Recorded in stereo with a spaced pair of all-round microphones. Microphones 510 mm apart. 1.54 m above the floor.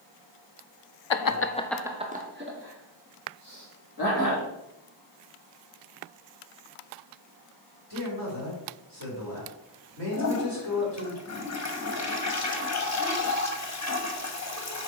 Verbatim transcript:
Dear mother, said the lad, may I just go up to the...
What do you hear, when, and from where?
1.1 s laughter: 60° left (ahead or behind), 0.6 m; by 4.4 s 35° right (ahead or behind), 3.5 m
7.9 s a man speaking: 50° right (ahead or behind), 4 m
10.1 s a toilet flushing: 30° left (ahead or behind), 1.0 m